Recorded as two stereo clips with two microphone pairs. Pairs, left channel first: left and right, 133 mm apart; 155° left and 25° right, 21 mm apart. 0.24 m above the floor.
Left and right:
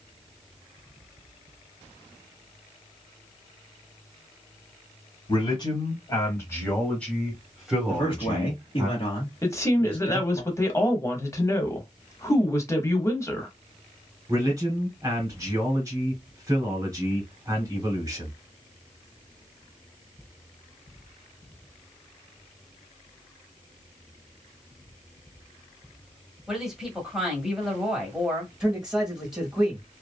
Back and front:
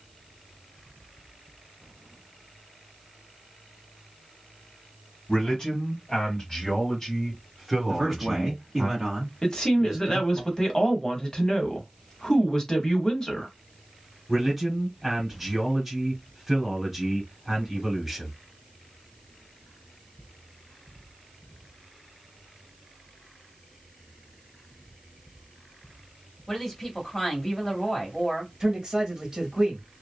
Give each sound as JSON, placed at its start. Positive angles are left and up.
{"t": 5.3, "sound": "a man speaking", "azimuth_deg": 125, "distance_m": 1.9}
{"t": 7.9, "sound": "a man speaking", "azimuth_deg": 65, "distance_m": 1.5}
{"t": 9.4, "sound": "a woman speaking", "azimuth_deg": 135, "distance_m": 1.1}
{"t": 14.3, "sound": "a man speaking", "azimuth_deg": -70, "distance_m": 1.6}
{"t": 26.5, "sound": "a woman speaking", "azimuth_deg": -170, "distance_m": 1.4}
{"t": 28.6, "sound": "a man speaking", "azimuth_deg": -5, "distance_m": 1.5}